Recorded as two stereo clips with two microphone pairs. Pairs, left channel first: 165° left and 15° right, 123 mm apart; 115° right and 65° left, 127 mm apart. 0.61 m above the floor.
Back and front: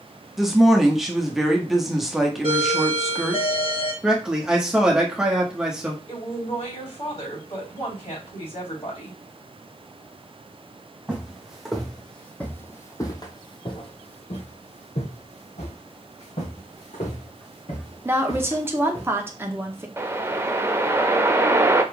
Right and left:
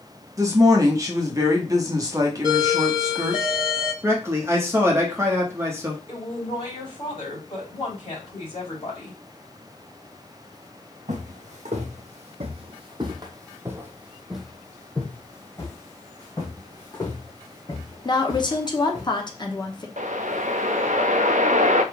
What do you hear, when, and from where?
0.4 s a woman speaking: 70° left, 0.9 m
2.4 s a doorbell: 160° right, 3 m
4.0 s a man speaking: 55° left, 1.1 m
6.1 s a woman speaking: 160° right, 3 m
11.1 s footsteps: 65° left, 1.5 m; by 19.1 s 165° right, 3 m
18.1 s a woman speaking: 80° right, 0.8 m
20.0 s a whoosh: 55° left, 0.5 m